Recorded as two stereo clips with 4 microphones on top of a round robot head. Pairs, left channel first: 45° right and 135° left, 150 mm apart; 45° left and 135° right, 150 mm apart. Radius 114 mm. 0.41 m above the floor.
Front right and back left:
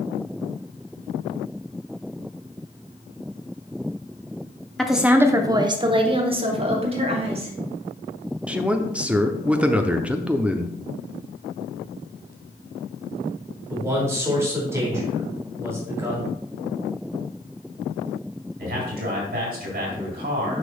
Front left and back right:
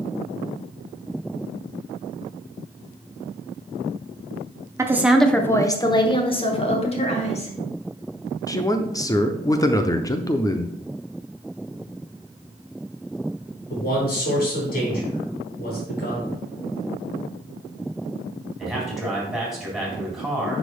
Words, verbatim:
At the sound of her voice, the lady on the sofa opened her eyes. She went, sir, with another gentleman. The one source of danger was the gun. They'd have to drive Baxter back in the car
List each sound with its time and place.
4.8 s a woman speaking: 130° right, 0.9 m; by 7.5 s 90° left, 2.5 m
8.5 s a man speaking: 65° left, 0.8 m
13.7 s a man speaking: 65° left, 3.5 m
18.6 s a man speaking: 135° left, 3.5 m